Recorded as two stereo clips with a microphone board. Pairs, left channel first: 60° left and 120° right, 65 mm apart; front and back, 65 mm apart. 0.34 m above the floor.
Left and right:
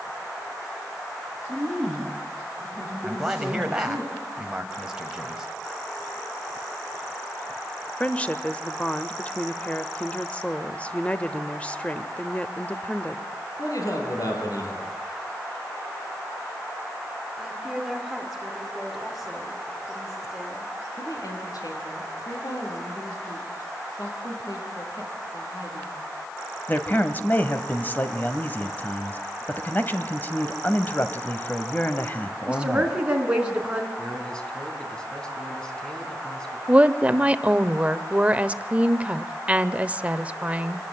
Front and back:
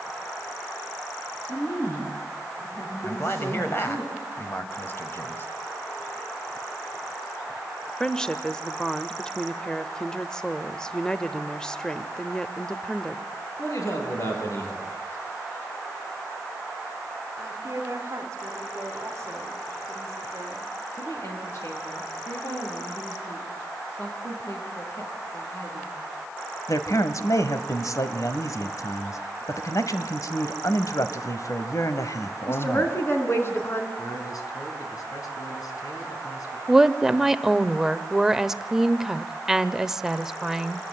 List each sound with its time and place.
1.5 s a woman speaking: 40° right, 9 m; by 4.0 s 20° right, 11 m
3.0 s a man speaking: 45° right, 1.8 m
8.0 s a woman speaking: 55° left, 0.9 m
13.6 s a man speaking: 35° left, 6 m
17.4 s a woman speaking: 150° left, 2 m
21.0 s a woman speaking: 40° left, 6.5 m
26.7 s a man speaking: 5° left, 1.5 m
32.5 s a woman speaking: 50° right, 3.5 m
34.0 s a man speaking: 15° right, 4 m
36.7 s a woman speaking: 110° right, 0.9 m